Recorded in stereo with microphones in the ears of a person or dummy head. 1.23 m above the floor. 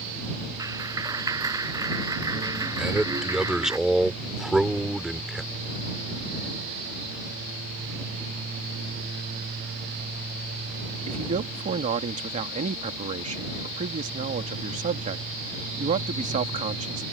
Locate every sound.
0.6 s a clap: 20° right (ahead or behind)
2.8 s a man speaking: 5° right (ahead or behind)
11.1 s a man speaking: 30° right (ahead or behind)